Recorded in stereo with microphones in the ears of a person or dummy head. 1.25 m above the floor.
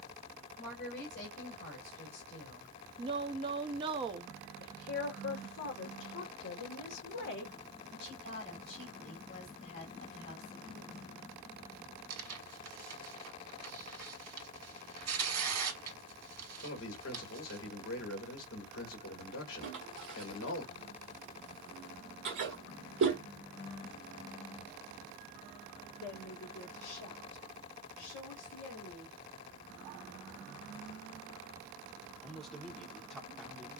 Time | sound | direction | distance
0.6 | a woman speaking | 55° left (ahead or behind) | 3 m
3.0 | a woman speaking | 25° right (ahead or behind) | 0.8 m
4.6 | a woman speaking | 65° left (ahead or behind) | 1.8 m
7.9 | a woman speaking | 45° left (ahead or behind) | 4 m
12.1 | tearing paper | 80° right | 2 m
16.6 | a man speaking | 60° left (ahead or behind) | 2.5 m
19.6 | a toilet flushing | 65° right (ahead or behind) | 1.9 m
26.0 | a woman speaking | 65° left (ahead or behind) | 3.5 m
32.2 | a man speaking | centre (ahead or behind) | 1.1 m